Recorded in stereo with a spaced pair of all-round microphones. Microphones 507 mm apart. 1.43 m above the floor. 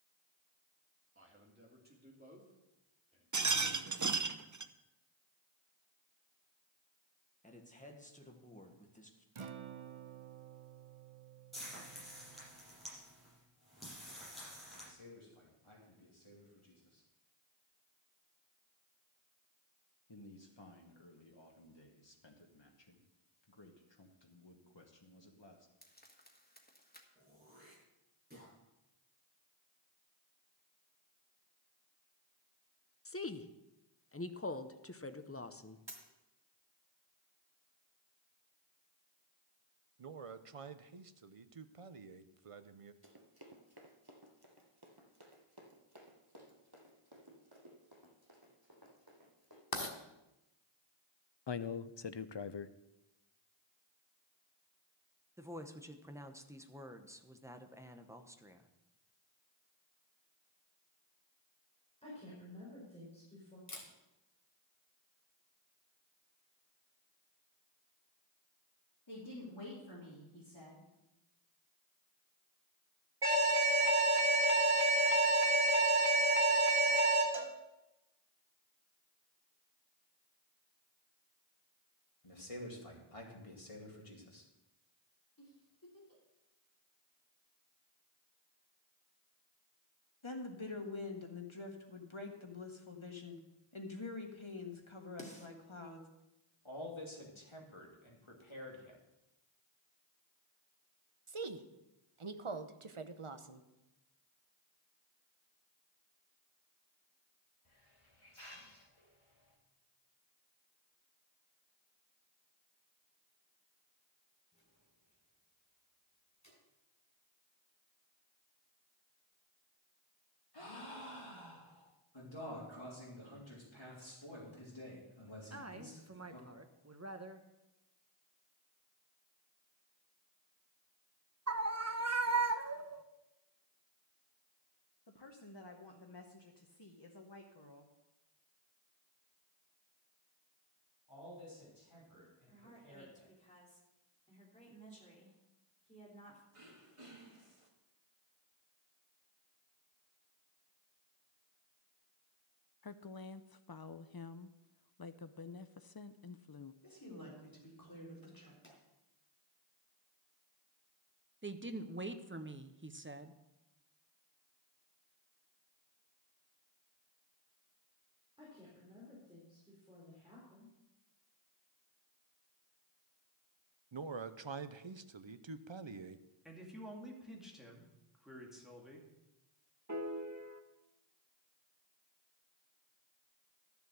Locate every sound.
1.1 s a man speaking: 25° right (ahead or behind), 1.9 m; by 3.2 s 10° right (ahead or behind), 3.5 m
3.3 s a rattle: 35° right (ahead or behind), 0.5 m
7.4 s a man speaking: 15° left (ahead or behind), 1.6 m
9.3 s a guitar: 65° right (ahead or behind), 0.7 m
11.5 s frying: centre (ahead or behind), 6.5 m
14.7 s a man speaking: 65° left (ahead or behind), 3 m
20.1 s a man speaking: 55° left (ahead or behind), 1.3 m
25.8 s frying: 15° left (ahead or behind), 1.6 m
27.1 s throat clearing: 15° right (ahead or behind), 6.5 m
33.0 s a woman speaking: 25° left (ahead or behind), 0.7 m
35.9 s a dropped coin: 55° right (ahead or behind), 2 m
40.0 s a man speaking: 80° right, 0.8 m
43.0 s running footsteps: 45° right (ahead or behind), 1.9 m; by 49.6 s 40° right (ahead or behind), 5 m
49.7 s writing: 40° left (ahead or behind), 1.4 m
51.5 s a man speaking: 55° left (ahead or behind), 0.6 m
55.4 s a woman speaking: 5° right (ahead or behind), 0.9 m
62.0 s a woman speaking: 10° left (ahead or behind), 5 m
63.7 s a camera shutter: 80° left, 2 m
69.1 s a woman speaking: 50° left (ahead or behind), 3.5 m
73.2 s an alarm: 75° right (ahead or behind), 2.5 m
77.3 s a cowbell: 45° right (ahead or behind), 1.2 m
82.2 s a man speaking: 90° left, 2.5 m
85.4 s a giggle: 40° left (ahead or behind), 3 m
90.2 s a woman speaking: 60° left (ahead or behind), 1.7 m
95.2 s a snare drum: 10° left (ahead or behind), 1.7 m
96.7 s a man speaking: 60° left (ahead or behind), 2.5 m
101.3 s a woman speaking: 65° right (ahead or behind), 0.9 m
107.7 s a hiss: 65° left (ahead or behind), 2.5 m
114.5 s keys jangling: 10° left (ahead or behind), 8 m
120.5 s a gasp: 80° left, 2.5 m
122.1 s a man speaking: 50° left (ahead or behind), 3.5 m
125.5 s a man speaking: 30° right (ahead or behind), 0.9 m
131.5 s a scream: 30° right (ahead or behind), 0.7 m
135.1 s a woman speaking: 50° left (ahead or behind), 1.1 m
141.1 s a man speaking: 40° left (ahead or behind), 5 m
142.5 s a woman speaking: 15° left (ahead or behind), 3 m
146.5 s throat clearing: 70° right (ahead or behind), 1.8 m
152.8 s a woman speaking: 45° left (ahead or behind), 0.5 m
156.8 s a woman speaking: 40° left (ahead or behind), 4 m
158.6 s a pop: 20° left (ahead or behind), 4 m
161.4 s a woman speaking: 20° right (ahead or behind), 0.7 m
168.4 s a woman speaking: 10° right (ahead or behind), 4.5 m
173.9 s a man speaking: 55° right (ahead or behind), 0.7 m
176.4 s a man speaking: centre (ahead or behind), 2.5 m
179.9 s a piano: 30° right (ahead or behind), 1.0 m